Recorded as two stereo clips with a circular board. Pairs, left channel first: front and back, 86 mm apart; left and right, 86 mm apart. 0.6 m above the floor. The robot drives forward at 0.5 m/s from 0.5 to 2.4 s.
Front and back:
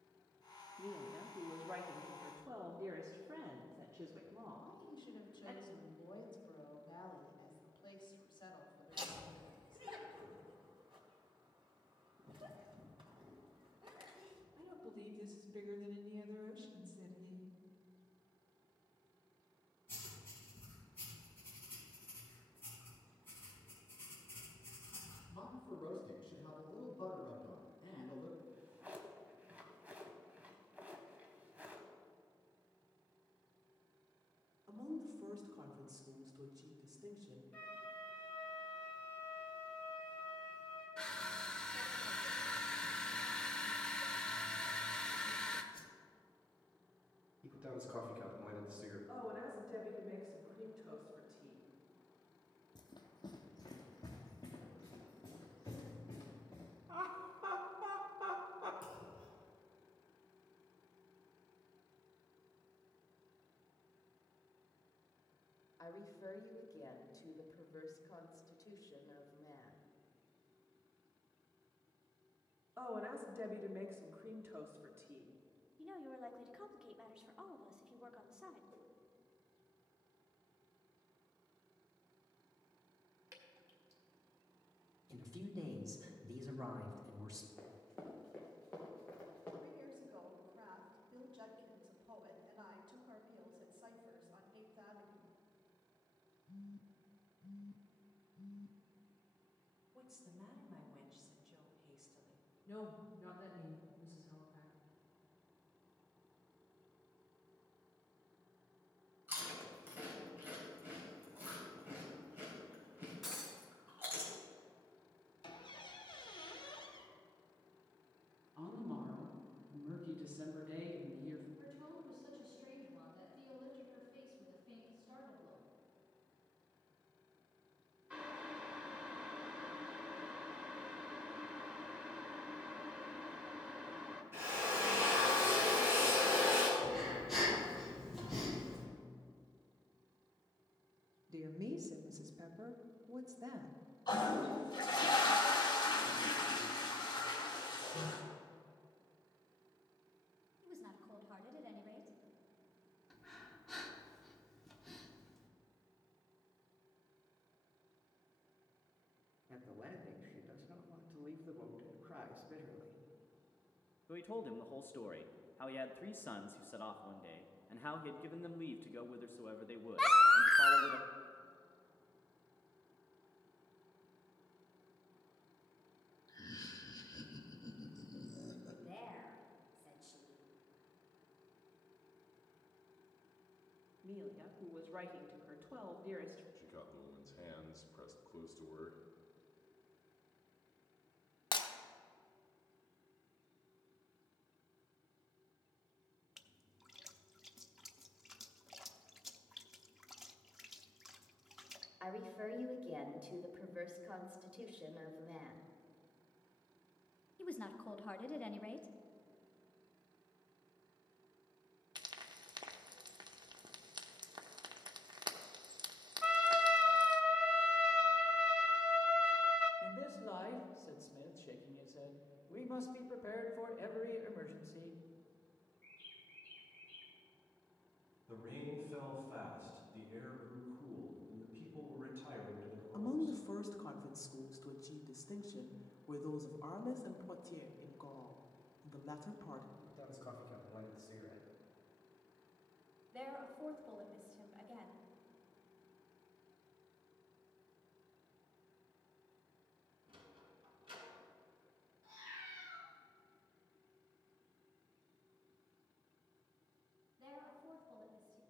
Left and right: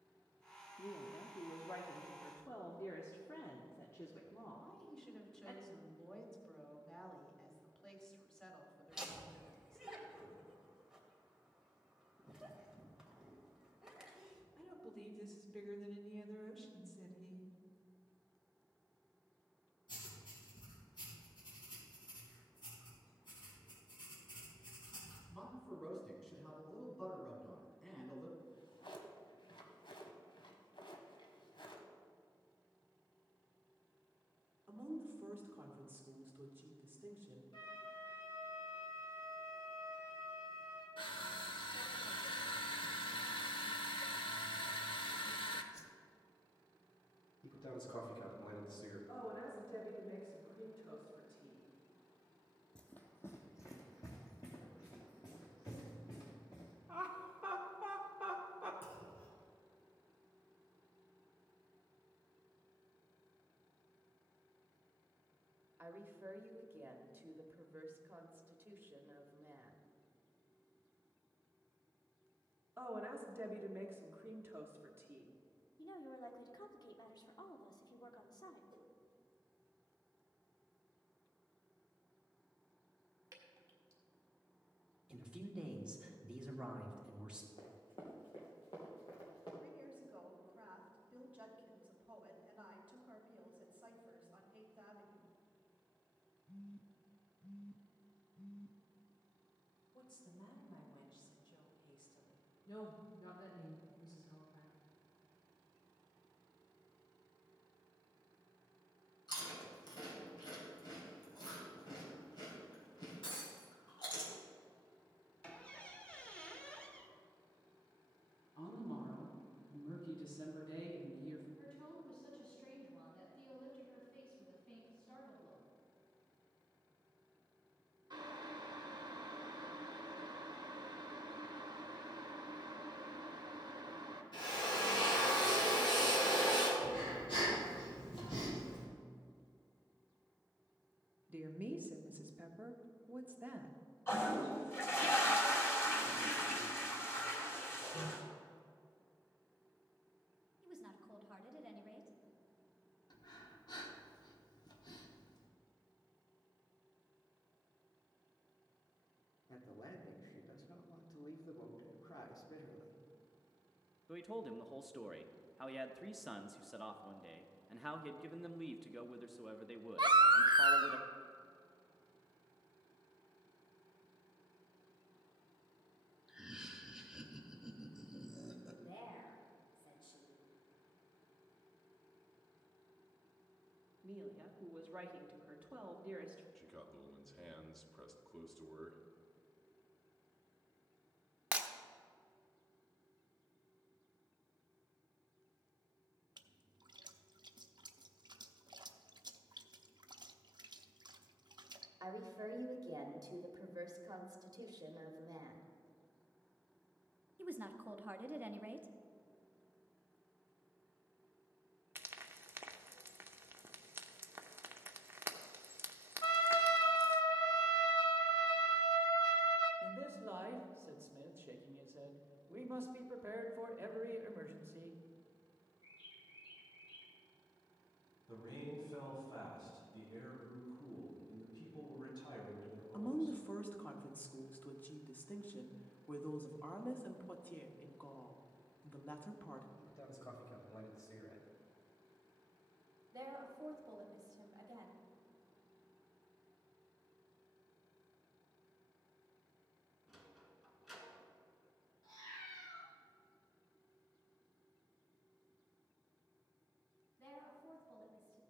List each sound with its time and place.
0.8 s a woman speaking: 70° left, 0.8 m; by 5.5 s 140° left, 1.0 m
4.5 s a woman speaking: 5° left, 1.7 m
8.9 s laughter: 175° right, 2.5 m
14.6 s a woman speaking: 175° left, 1.9 m
19.9 s writing: 65° left, 4.5 m
25.3 s a man speaking: 15° left, 2.5 m
28.4 s a drawer: 110° left, 1.2 m
34.7 s a woman speaking: 150° right, 1.9 m
37.5 s a flute: 75° left, 3 m
41.0 s crushing: 80° left, 0.8 m
45.7 s a whoosh: 10° right, 1.1 m
47.4 s a man speaking: 105° left, 3 m
49.1 s a woman speaking: 100° left, 4 m
52.8 s running footsteps: 15° left, 1.0 m; by 56.7 s 50° left, 5.5 m
56.9 s laughter: 165° right, 1.1 m
58.8 s a clunk: 155° left, 3.5 m
65.8 s a woman speaking: 30° right, 1.0 m
72.8 s a woman speaking: 135° right, 1.4 m
75.8 s a woman speaking: 100° left, 1.1 m
78.7 s a whoosh: 120° right, 1.3 m
83.3 s dripping: 135° right, 1.7 m
85.1 s a man speaking: 165° right, 1.7 m
87.6 s running footsteps: 85° left, 2.5 m; by 89.5 s 75° left, 4.5 m
89.6 s a woman speaking: 165° right, 2.5 m
96.5 s a phone buzzing: 15° left, 0.8 m
99.9 s a woman speaking: 95° left, 2.5 m
102.7 s a woman speaking: 60° left, 1.4 m
109.3 s chewing: 115° left, 3.5 m
113.2 s breaking glass: 95° left, 3.5 m
115.4 s a squeak: 15° left, 1.0 m
118.6 s a woman speaking: 110° left, 4.5 m
121.6 s a woman speaking: 165° left, 4.5 m
128.1 s boiling: 105° right, 1.1 m
134.3 s a drill: 115° left, 3.5 m
136.8 s breathing: 95° left, 4.5 m
141.3 s a woman speaking: 155° right, 1.0 m
144.1 s a toilet flushing: 30° left, 2 m
150.6 s a woman speaking: 170° right, 1.4 m
153.1 s breathing: 90° left, 1.1 m
159.5 s a man speaking: 115° left, 1.4 m
164.1 s a man speaking: 5° right, 0.6 m
170.0 s a baby crying: 85° right, 0.7 m
176.3 s laughter: 10° right, 1.4 m
178.8 s a woman speaking: 90° left, 2.5 m
184.0 s a woman speaking: 140° right, 1.3 m
186.6 s a man speaking: 5° left, 1.0 m
191.5 s breaking glass: 15° right, 0.8 m
196.4 s a splash: 95° right, 0.5 m
202.0 s a woman speaking: 110° right, 1.3 m
207.4 s a woman speaking: 55° right, 0.6 m
211.9 s frying: 150° right, 0.6 m
216.2 s a trumpet: 105° left, 0.9 m
219.8 s a man speaking: 45° right, 1.0 m
225.8 s a bird: 70° left, 2 m
228.3 s a man speaking: 115° left, 4 m
232.9 s a woman speaking: 25° left, 1.0 m
239.8 s a man speaking: 45° left, 2.5 m
243.1 s a woman speaking: 115° right, 1.6 m
250.1 s a sliding door: straight behind, 1.8 m
252.0 s a cat meowing: 130° left, 3.5 m
257.2 s a woman speaking: 150° left, 4 m